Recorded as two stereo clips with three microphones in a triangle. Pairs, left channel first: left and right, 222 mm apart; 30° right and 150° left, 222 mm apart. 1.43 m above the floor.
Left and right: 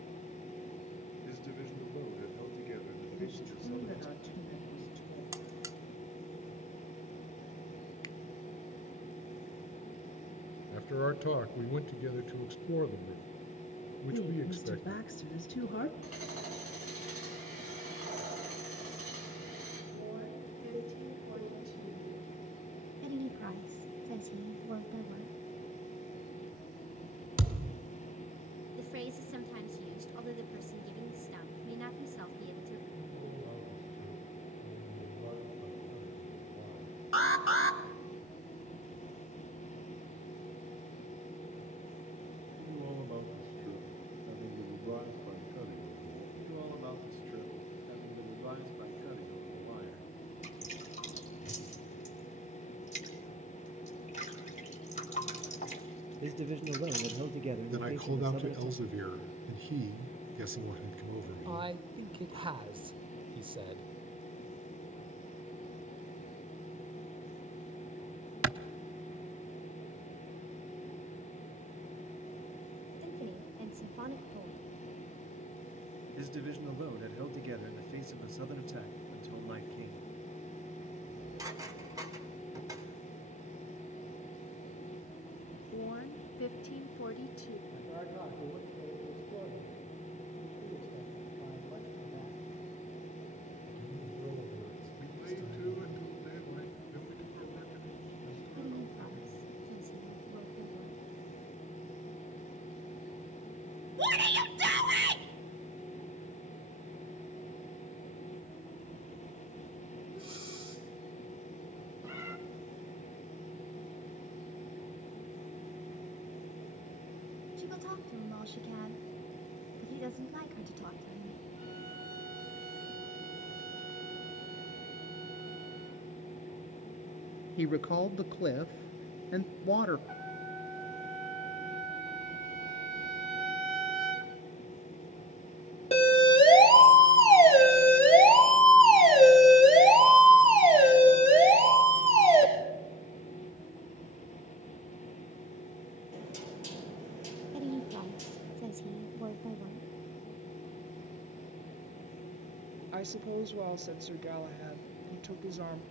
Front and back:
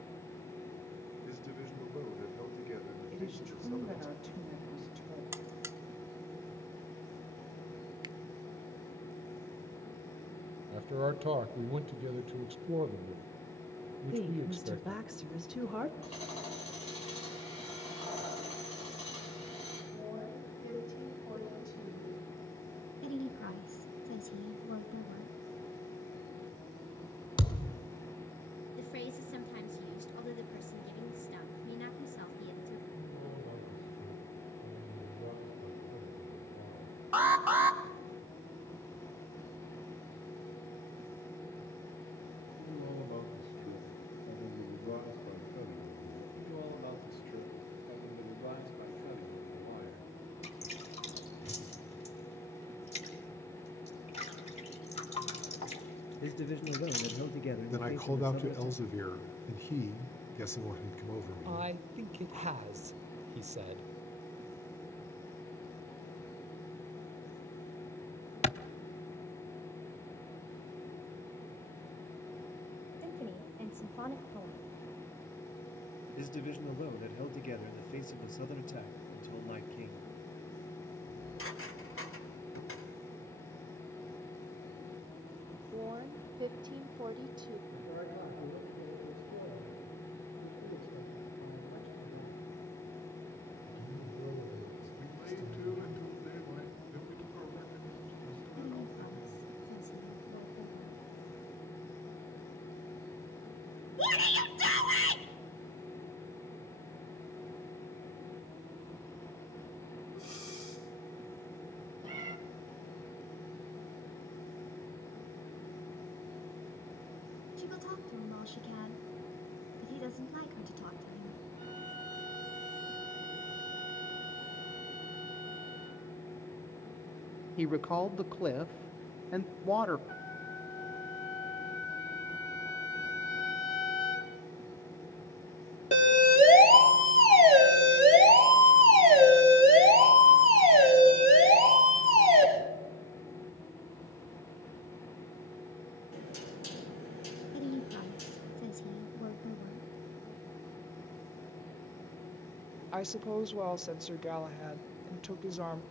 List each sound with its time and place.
1.2 s a man speaking: 50° left, 1.5 m
3.1 s a woman speaking: 60° left, 2.5 m
5.3 s a buzzer: 145° right, 0.5 m
8.0 s a finger snap: 125° left, 0.5 m
10.7 s a man speaking: 90° left, 0.8 m
14.1 s a woman speaking: 65° left, 0.9 m
16.0 s hammering: 90° right, 9 m
19.9 s a woman speaking: 100° right, 8 m
23.0 s a woman speaking: 55° right, 1.6 m
27.4 s a thud: 85° right, 1.4 m
28.8 s a woman speaking: 65° right, 1.9 m
32.9 s a man speaking: 75° right, 5.5 m
37.1 s an alarm: 70° left, 2 m
42.6 s a man speaking: 75° right, 2.0 m
46.4 s a man speaking: 75° right, 2.5 m
50.4 s dripping: 30° left, 4 m
56.2 s a man speaking: 35° right, 0.5 m
57.7 s a man speaking: 110° right, 0.9 m
61.5 s a man speaking: 150° right, 0.6 m
68.4 s a clap: 95° right, 0.8 m
73.0 s a woman speaking: 110° right, 2.0 m
76.2 s a man speaking: 85° right, 1.0 m
81.0 s dishes clattering: 15° right, 3 m
85.7 s a woman speaking: 85° left, 0.5 m
87.7 s a man speaking: 15° right, 4 m
93.6 s a man speaking: 65° right, 7 m
95.0 s a man speaking: 55° left, 3.5 m
98.6 s a woman speaking: 70° right, 2.5 m
104.0 s a shout: 50° right, 1.9 m
110.1 s breathing: 25° right, 6 m
112.0 s a cat meowing: 150° right, 1.5 m
117.6 s a woman speaking: 55° right, 1.6 m
121.6 s a violin: 85° right, 3.5 m
127.6 s a woman speaking: 55° left, 0.5 m
130.1 s a trumpet: straight ahead, 5 m
135.9 s a siren: 25° left, 3 m; by 142.5 s 10° right, 6 m
146.1 s knocking: 35° right, 7.5 m
147.5 s a woman speaking: 25° right, 0.5 m
152.9 s a woman speaking: 120° right, 0.5 m